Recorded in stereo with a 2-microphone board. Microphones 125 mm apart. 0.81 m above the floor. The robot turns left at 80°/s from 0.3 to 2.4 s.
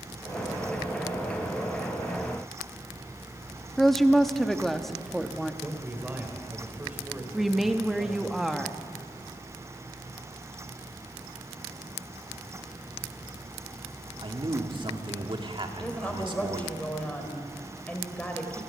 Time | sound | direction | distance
3.8 | a woman speaking | 5° left (ahead or behind) | 1.2 m
5.6 | a man speaking | 15° right (ahead or behind) | 3.5 m
7.3 | a woman speaking | centre (ahead or behind) | 1.4 m
14.2 | a man speaking | 45° right (ahead or behind) | 2.5 m
15.8 | a woman speaking | 10° left (ahead or behind) | 4 m